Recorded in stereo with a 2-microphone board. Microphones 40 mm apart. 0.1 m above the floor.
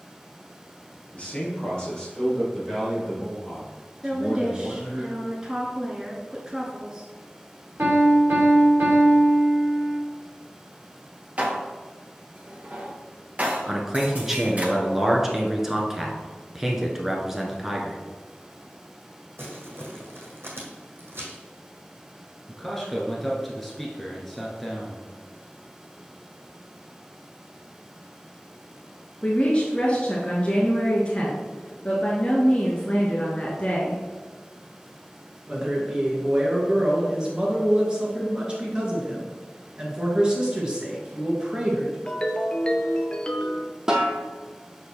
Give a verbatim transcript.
The same process filled up the valley of the Mohawk. Fill the dish, and on the top layer, put truffles. On a clanking chain rode a large, angry tomcat, painted to represent a tiger. Lukashka went up to the speaker and sat down. We reached Reshchuk on January tenth, but by no means landed on that day. Whether it be a boy or a girl, his mother will have suffered much because of him, and for her sister's sake, he will pray her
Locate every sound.
1.1 s a man speaking: 30° left (ahead or behind), 2.5 m; by 5.0 s centre (ahead or behind), 5.5 m
4.0 s a woman speaking: 20° right (ahead or behind), 1.1 m
7.8 s a piano: 65° right (ahead or behind), 2.5 m
11.4 s dishes clattering: 40° right (ahead or behind), 1.4 m
13.7 s a man speaking: 10° right (ahead or behind), 1.1 m
19.4 s crumpling: 75° right (ahead or behind), 1.8 m
22.5 s a man speaking: 5° left (ahead or behind), 1.3 m
29.2 s a woman speaking: 30° left (ahead or behind), 1.4 m
35.5 s a man speaking: 25° right (ahead or behind), 1.9 m
42.1 s a ringtone: 20° left (ahead or behind), 0.7 m
43.9 s a snare drum: 15° right (ahead or behind), 1.2 m